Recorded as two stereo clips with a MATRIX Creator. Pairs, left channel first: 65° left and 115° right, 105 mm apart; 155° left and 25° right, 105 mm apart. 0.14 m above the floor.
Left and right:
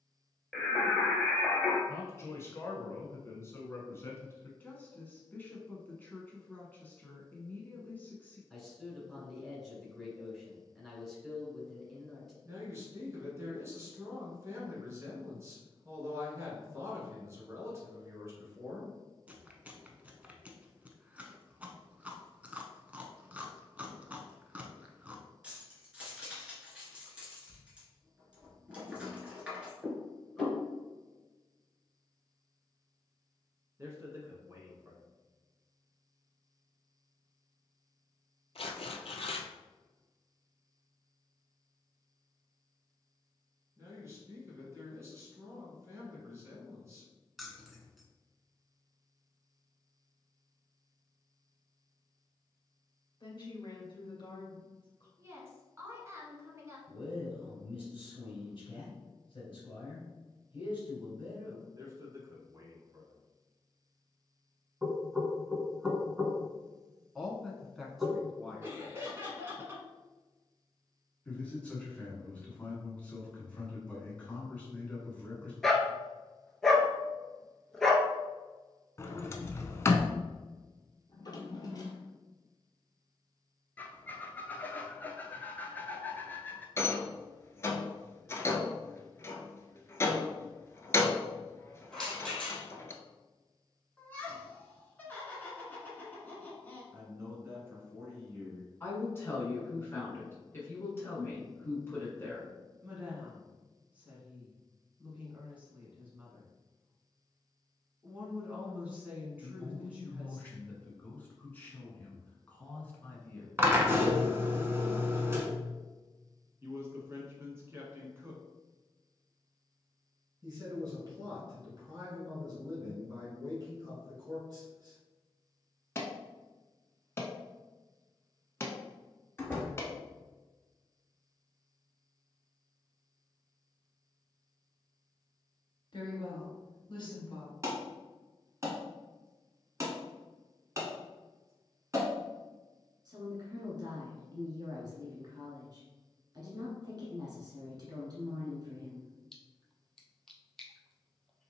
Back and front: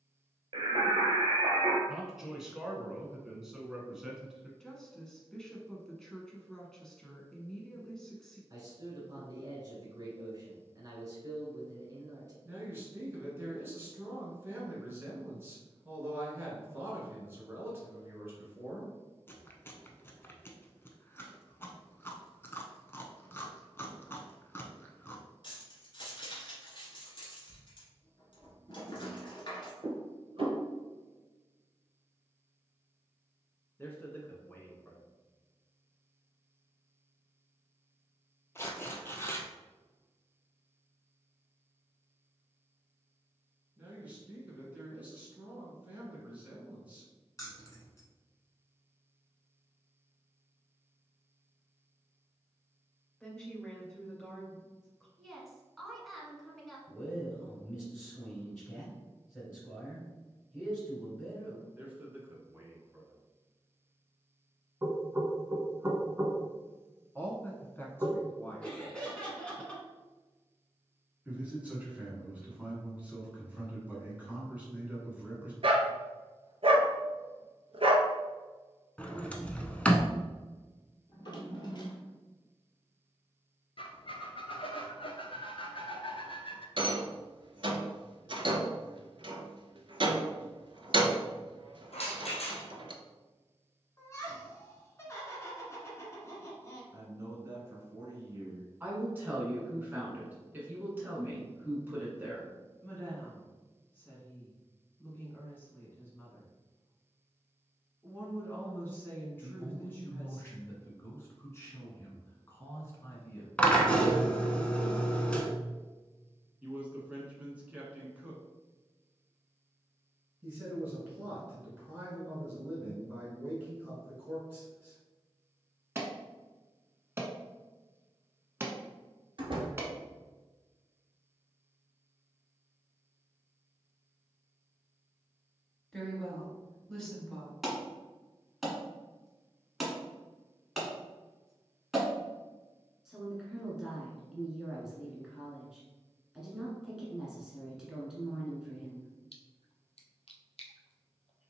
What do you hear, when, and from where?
0.5 s singing: 15° right, 1.4 m
1.9 s a man speaking: 60° left, 1.1 m
4.6 s a woman speaking: 90° left, 1.1 m
8.5 s a man speaking: 20° right, 1.9 m
12.4 s a man speaking: 70° right, 1.6 m
19.3 s chewing: 170° right, 0.6 m
25.4 s keys jangling: 170° left, 1.5 m
29.8 s dishes clattering: 20° right, 1.6 m
33.8 s a man speaking: 150° right, 1.2 m
38.5 s tearing paper: 90° left, 0.6 m
43.8 s a man speaking: 85° right, 1.9 m
47.4 s keys jangling: 160° left, 1.0 m
53.2 s a woman speaking: 85° left, 2.0 m
55.2 s a woman speaking: 115° right, 1.2 m
56.9 s a man speaking: 90° left, 2.0 m
61.8 s a man speaking: 80° right, 1.4 m
64.8 s knocking: 40° right, 0.9 m
67.2 s a man speaking: 160° left, 1.0 m
68.6 s laughter: 135° right, 1.4 m
71.2 s a man speaking: 20° left, 1.7 m
75.6 s a dog barking: 20° right, 0.7 m
79.0 s a sliding door: 95° left, 0.5 m
81.1 s a drawer: 115° left, 1.2 m
83.8 s a squeak: 140° left, 0.5 m
86.8 s a rattle: 5° left, 0.5 m
91.9 s a rattle: 155° left, 1.6 m
94.0 s laughter: 125° left, 1.5 m
96.9 s a man speaking: 60° right, 1.9 m
98.8 s a woman speaking: 30° left, 1.7 m
102.8 s a woman speaking: 170° right, 1.7 m
109.4 s a man speaking: 125° left, 1.3 m
113.6 s a drill: 140° right, 0.7 m
116.6 s a man speaking: 80° right, 1.2 m
120.4 s a man speaking: 100° right, 2.0 m
126.0 s an alarm: 25° left, 0.8 m
129.4 s a door slam: 5° left, 1.4 m
135.9 s a woman speaking: 75° left, 1.8 m
137.6 s an alarm: 105° right, 1.4 m
143.1 s a woman speaking: 105° right, 1.4 m
149.3 s a splash: 155° left, 0.7 m